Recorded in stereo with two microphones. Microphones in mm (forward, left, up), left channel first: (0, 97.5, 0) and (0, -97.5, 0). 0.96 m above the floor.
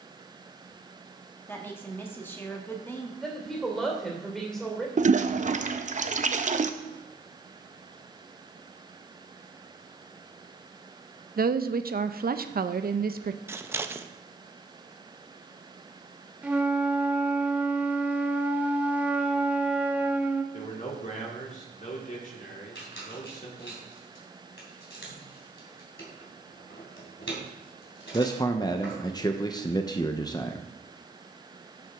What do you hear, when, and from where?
1.5 s a woman speaking: 10° left (ahead or behind), 1.5 m
3.2 s a woman speaking: centre (ahead or behind), 2.5 m
5.0 s a toilet flushing: 40° right (ahead or behind), 0.6 m
11.4 s a woman speaking: 55° right (ahead or behind), 0.5 m
13.5 s scissors: 15° right (ahead or behind), 0.5 m
16.4 s a flute: 10° right (ahead or behind), 1.0 m
20.5 s a man speaking: 45° left (ahead or behind), 2.5 m
22.8 s a squeak: 80° left, 2.5 m
28.1 s a man speaking: 20° left (ahead or behind), 0.6 m